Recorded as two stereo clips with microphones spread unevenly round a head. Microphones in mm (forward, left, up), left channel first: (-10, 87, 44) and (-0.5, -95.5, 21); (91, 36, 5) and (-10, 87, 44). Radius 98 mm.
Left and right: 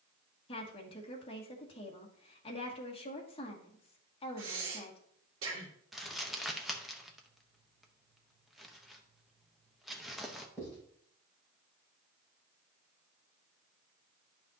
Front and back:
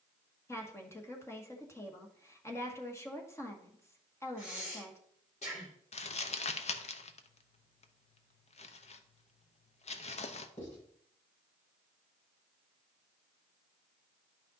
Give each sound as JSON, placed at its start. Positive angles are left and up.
{"t": 0.5, "sound": "a woman speaking", "azimuth_deg": 30, "distance_m": 1.7}
{"t": 4.4, "sound": "breathing", "azimuth_deg": -70, "distance_m": 2.0}
{"t": 5.9, "sound": "crumpling", "azimuth_deg": 5, "distance_m": 0.8}
{"t": 10.6, "sound": "writing", "azimuth_deg": -10, "distance_m": 5.0}